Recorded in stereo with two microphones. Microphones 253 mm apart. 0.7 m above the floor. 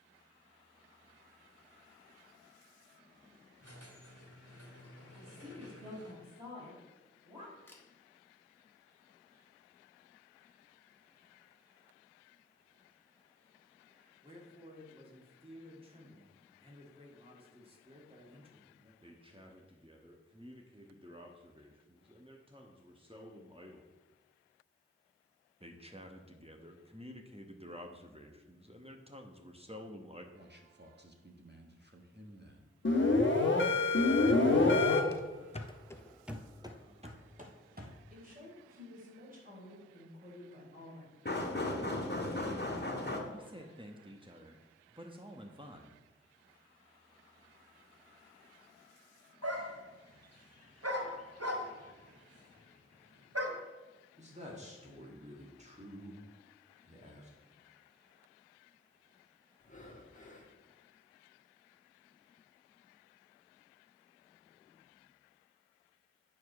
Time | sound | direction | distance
3.6 | a squeak | 70° right (ahead or behind) | 1.3 m
5.1 | a woman speaking | 20° right (ahead or behind) | 4 m
7.7 | a camera shutter | 10° left (ahead or behind) | 1.5 m
14.2 | a man speaking | 20° right (ahead or behind) | 2.0 m
19.0 | a man speaking | 20° right (ahead or behind) | 0.9 m
25.6 | a man speaking | 25° right (ahead or behind) | 0.9 m
30.3 | a man speaking | 40° right (ahead or behind) | 1.3 m
32.9 | an alarm | 50° left (ahead or behind) | 1.4 m
35.1 | running footsteps | 40° left (ahead or behind) | 0.8 m
38.1 | a woman speaking | 35° right (ahead or behind) | 3.5 m
41.2 | knocking | 40° left (ahead or behind) | 1.3 m
43.3 | a man speaking | 20° right (ahead or behind) | 0.7 m
49.4 | a dog barking | 70° right (ahead or behind) | 1.6 m
54.2 | a man speaking | 25° right (ahead or behind) | 1.8 m
59.6 | breathing | 30° left (ahead or behind) | 1.4 m